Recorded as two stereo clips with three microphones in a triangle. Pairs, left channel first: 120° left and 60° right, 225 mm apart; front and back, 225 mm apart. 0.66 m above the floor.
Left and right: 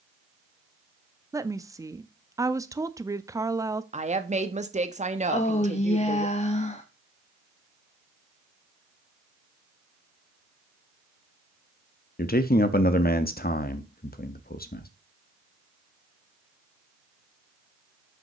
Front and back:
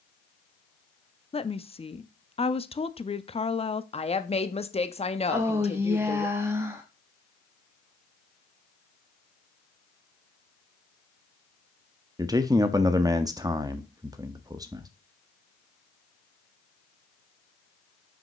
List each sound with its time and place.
1.3 s a woman speaking: 5° right, 0.5 m
3.9 s a woman speaking: 35° right, 0.8 m
5.3 s a woman speaking: 115° left, 0.9 m
12.2 s a man speaking: 115° left, 0.6 m